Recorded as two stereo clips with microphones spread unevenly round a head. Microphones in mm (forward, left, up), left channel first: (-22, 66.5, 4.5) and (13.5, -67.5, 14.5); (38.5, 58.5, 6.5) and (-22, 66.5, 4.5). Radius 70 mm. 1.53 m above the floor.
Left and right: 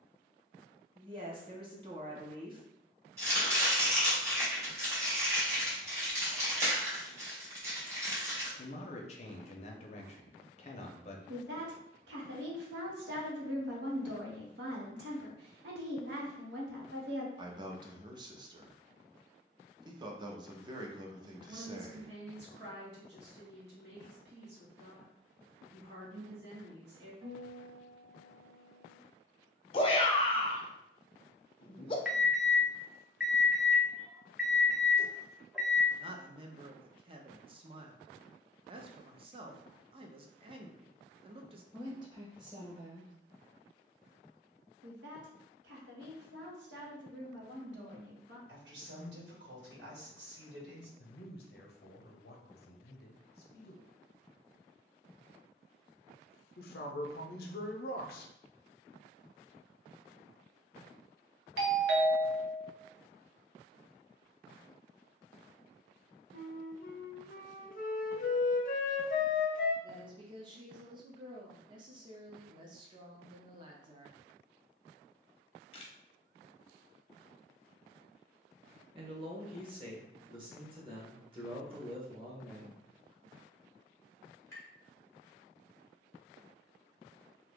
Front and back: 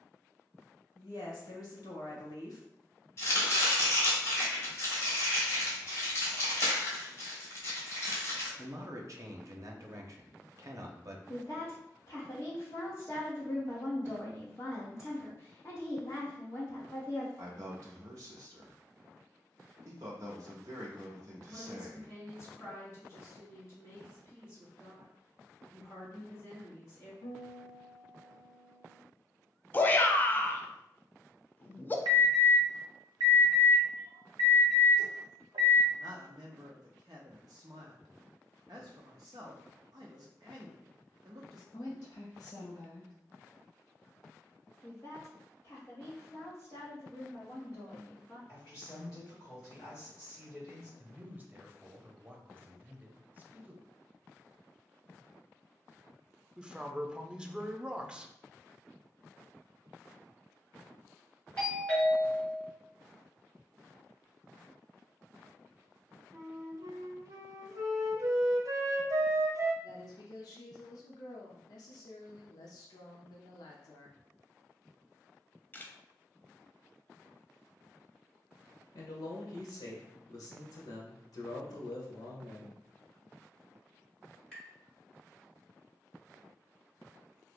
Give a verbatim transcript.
Yes, there is a door, I believe. A moderate change in that direction cannot but... With that, Catherine flounced out of the room by one door in a violent temper, and he, laughing, went out by the other. I bowed to her sister. He thought that was a very clever thing to say. One of his companions cried to Justinian to make his peace with God and pardon his enemies. Every... Not a member of the cabinet smiled. As for myself, I was angry and looked as... Wait, Professor. With that, Catherine flounced out of the room by one door in a violent... After some difficulty, I succeeded in... The news, therefore, of what was intended speedily. We found her upon these very rocks. That is because she is a little girl, necessarily less strong than the lads are. And alone he sat, listening to them throughout the livelong night.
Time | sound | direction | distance
0.9 | a woman speaking | 20° right | 1.2 m
3.2 | chopping | 15° right | 1.3 m
8.6 | a man speaking | 145° left | 0.6 m
11.3 | a woman speaking | 75° right | 1.1 m
17.4 | a man speaking | 135° right | 0.6 m
21.5 | a woman speaking | 80° right | 1.8 m
27.2 | a guitar | 25° right | 2.0 m
29.7 | a shout | 50° left | 0.7 m
32.0 | an alarm | 165° right | 0.8 m
36.0 | a man speaking | 130° right | 0.5 m
41.7 | a woman speaking | 15° right | 1.1 m
44.8 | a woman speaking | 75° right | 1.1 m
48.5 | a woman speaking | 65° right | 1.9 m
51.0 | a man speaking | 110° left | 0.8 m
56.6 | a man speaking | 100° left | 0.6 m
61.6 | a doorbell | 85° right | 0.9 m
66.3 | a flute | 135° left | 0.6 m
69.8 | a woman speaking | 15° right | 0.5 m
75.7 | a camera shutter | 50° left | 0.6 m
78.9 | a man speaking | 20° right | 1.1 m
84.5 | tapping | 50° left | 1.4 m